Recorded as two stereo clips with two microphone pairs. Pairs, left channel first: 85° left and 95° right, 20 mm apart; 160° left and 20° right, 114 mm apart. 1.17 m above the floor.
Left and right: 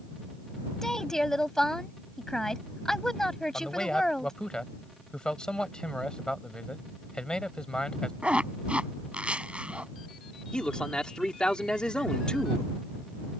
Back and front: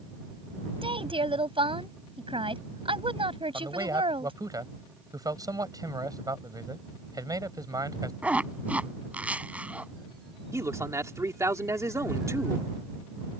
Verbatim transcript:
"Stay, dear little fawn," he cried. "I would not hurt you for the world." On the way up, Wapoota, who felt somewhat timorous about the visit, had made up his mind as... He looks on that three thousand as his own, too.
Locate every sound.
0.8 s a woman speaking: 15° left
3.5 s a man speaking: 35° left
8.2 s a zipper: 100° right
10.5 s a man speaking: 40° left